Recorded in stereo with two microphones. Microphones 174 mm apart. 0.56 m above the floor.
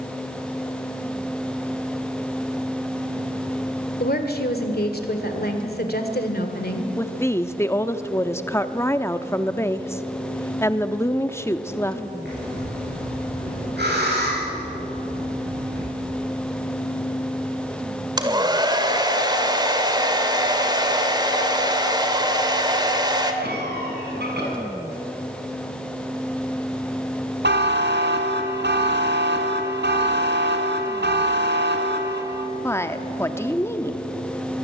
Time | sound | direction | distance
4.0 | a woman speaking | 65° left (ahead or behind) | 2 m
7.0 | a woman speaking | 15° left (ahead or behind) | 0.7 m
12.2 | breathing | 70° right (ahead or behind) | 9.5 m
18.2 | a hair dryer | 25° right (ahead or behind) | 1.8 m
23.4 | a cough | 70° right (ahead or behind) | 6 m
27.4 | a buzzer | 80° right | 2 m
32.6 | a woman speaking | 15° left (ahead or behind) | 1.0 m